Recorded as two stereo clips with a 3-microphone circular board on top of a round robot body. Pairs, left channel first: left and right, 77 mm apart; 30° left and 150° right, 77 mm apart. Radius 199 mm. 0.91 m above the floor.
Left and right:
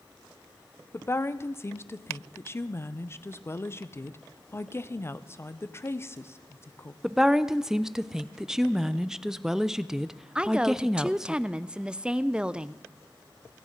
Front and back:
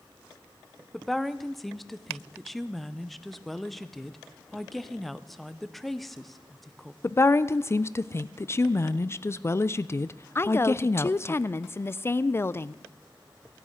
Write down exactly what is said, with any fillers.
But Barrington seems to think that you managed as well as you did by getting outside the traces, as he called. But Barrington seems to think that you managed as well as you did I by getting outside. I go to two tenements in the same building.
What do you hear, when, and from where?
0.9 s a woman speaking: 120° left, 0.8 m
7.0 s a woman speaking: 10° right, 0.6 m
10.3 s a woman speaking: 20° right, 0.5 m